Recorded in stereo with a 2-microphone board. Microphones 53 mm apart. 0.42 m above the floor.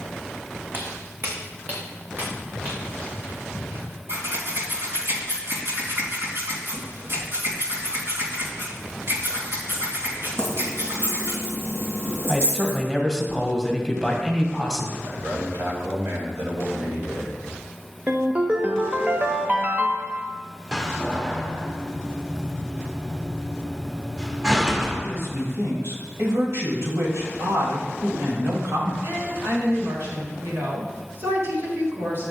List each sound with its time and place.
0.7 s footsteps: 40° right (ahead or behind), 1.7 m; by 4.0 s 30° right (ahead or behind), 5.5 m
4.1 s scissors: 55° right (ahead or behind), 3 m
10.4 s keys jangling: 55° right (ahead or behind), 2 m
12.3 s a man speaking: 10° left (ahead or behind), 1.8 m
15.0 s a man speaking: 65° right (ahead or behind), 2.5 m
18.1 s a ringtone: 30° right (ahead or behind), 0.8 m
20.7 s a door slam: 10° right (ahead or behind), 0.9 m
25.0 s a woman speaking: 60° right (ahead or behind), 2 m
29.0 s a woman speaking: 50° right (ahead or behind), 3.5 m